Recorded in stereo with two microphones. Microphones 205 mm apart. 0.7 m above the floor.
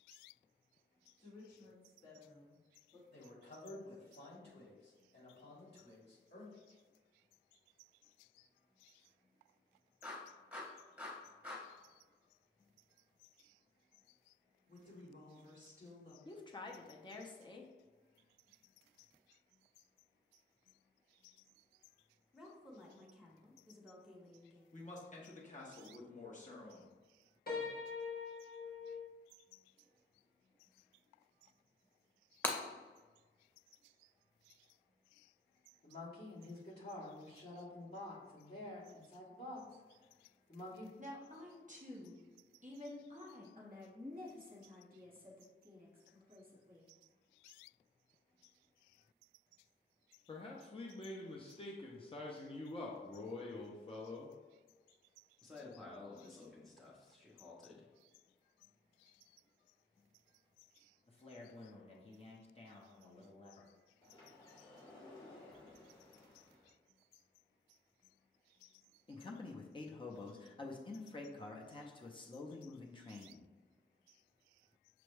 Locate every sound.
1.2 s a woman speaking: 40° left (ahead or behind), 1.5 m; by 3.0 s 25° left (ahead or behind), 1.7 m
3.1 s a man speaking: 55° left (ahead or behind), 2.0 m
10.0 s a clap: 5° right (ahead or behind), 1.4 m
14.7 s a woman speaking: 60° left (ahead or behind), 1.9 m
16.2 s a woman speaking: 25° left (ahead or behind), 0.5 m
22.3 s a woman speaking: 5° right (ahead or behind), 0.8 m
24.7 s a man speaking: 40° left (ahead or behind), 1.0 m
27.5 s a piano: 50° left (ahead or behind), 1.0 m
32.4 s breaking glass: 10° left (ahead or behind), 0.5 m
35.8 s a woman speaking: 50° left (ahead or behind), 1.6 m
41.0 s a woman speaking: 40° right (ahead or behind), 0.8 m
43.5 s a woman speaking: 25° right (ahead or behind), 1.1 m
50.3 s a man speaking: 25° left (ahead or behind), 0.5 m
55.4 s a man speaking: centre (ahead or behind), 0.7 m
61.1 s a man speaking: 30° left (ahead or behind), 0.9 m
64.0 s a sliding door: 25° left (ahead or behind), 1.1 m
69.1 s a man speaking: 25° left (ahead or behind), 0.5 m